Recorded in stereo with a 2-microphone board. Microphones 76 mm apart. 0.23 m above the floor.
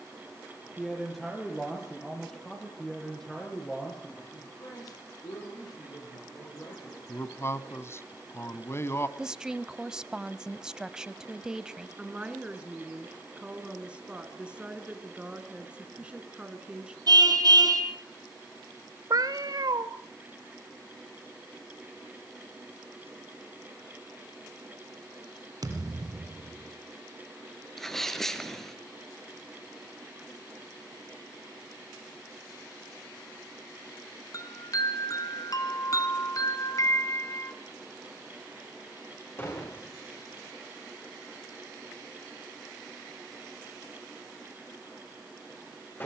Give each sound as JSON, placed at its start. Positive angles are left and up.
{"t": 0.8, "sound": "a man speaking", "side_deg": 0, "distance_m": 5.0}
{"t": 2.8, "sound": "a man speaking", "side_deg": 5, "distance_m": 9.5}
{"t": 4.3, "sound": "a man speaking", "side_deg": 55, "distance_m": 9.0}
{"t": 7.1, "sound": "a man speaking", "side_deg": 35, "distance_m": 1.6}
{"t": 9.2, "sound": "a woman speaking", "side_deg": -10, "distance_m": 1.0}
{"t": 12.0, "sound": "a woman speaking", "side_deg": -15, "distance_m": 2.5}
{"t": 17.1, "sound": "a car horn", "side_deg": -55, "distance_m": 4.0}
{"t": 19.1, "sound": "a cat meowing", "side_deg": -55, "distance_m": 1.0}
{"t": 25.6, "sound": "a thud", "side_deg": -55, "distance_m": 3.0}
{"t": 27.8, "sound": "a sneeze", "side_deg": 5, "distance_m": 3.5}
{"t": 34.3, "sound": "a chime", "side_deg": 45, "distance_m": 2.5}
{"t": 39.4, "sound": "a door slam", "side_deg": 30, "distance_m": 10.0}